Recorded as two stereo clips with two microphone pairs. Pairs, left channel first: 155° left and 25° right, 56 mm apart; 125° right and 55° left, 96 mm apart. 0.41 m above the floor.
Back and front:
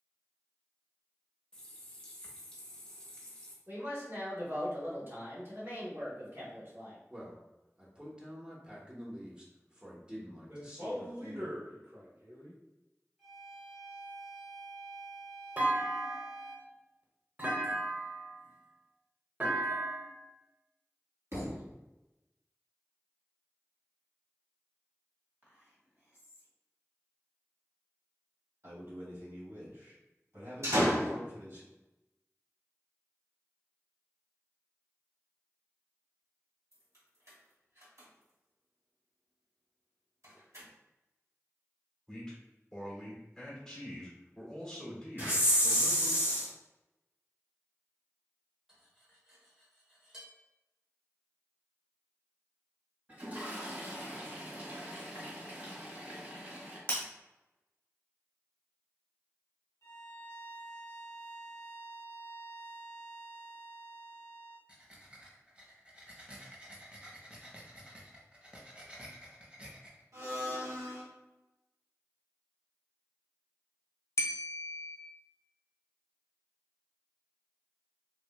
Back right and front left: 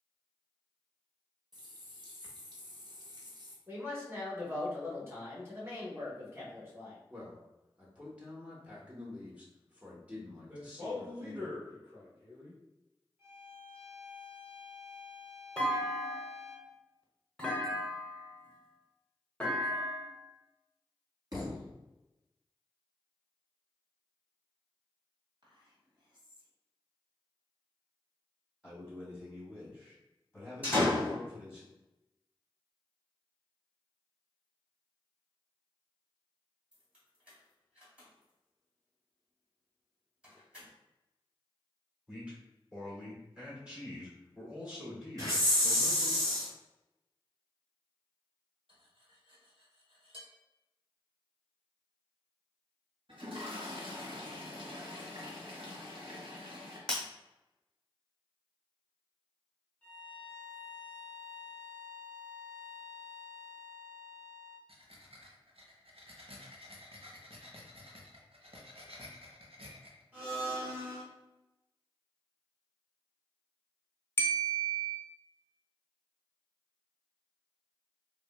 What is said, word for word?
We must now devote a little time to the main work of Kepler's life. Well, I put down my pack in the leaves, for I didn't like Then to see follow the leader, he cried gaily. I will do anything you wish, but have as much confidence. Wheat, barley, and cheese were also dear. However,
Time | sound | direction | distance
1.5 | a running tap | 90° left | 0.8 m
3.7 | a man speaking | straight ahead | 1.3 m
7.1 | a man speaking | 10° left | 0.8 m
10.5 | a man speaking | 5° left | 1.3 m
13.2 | a violin | 50° left | 1.0 m
15.6 | a clunk | 55° right | 0.8 m
21.3 | a thud | 5° left | 1.3 m
25.4 | whispering | 25° left | 1.7 m
28.6 | a man speaking | 25° right | 1.9 m
30.6 | a door slam | 15° right | 1.8 m
36.7 | keys jangling | 20° right | 1.6 m
42.1 | a man speaking | 105° left | 1.4 m
45.2 | a hiss | 15° left | 1.7 m
48.7 | cutlery clinking | 55° left | 1.2 m
53.1 | a toilet flushing | 35° left | 1.4 m
56.9 | breaking glass | 155° left | 0.8 m
59.8 | a violin | 160° left | 0.6 m
64.7 | breathing | 45° left | 0.6 m
70.1 | a blender | 15° right | 1.3 m
74.2 | a bell | 170° left | 0.6 m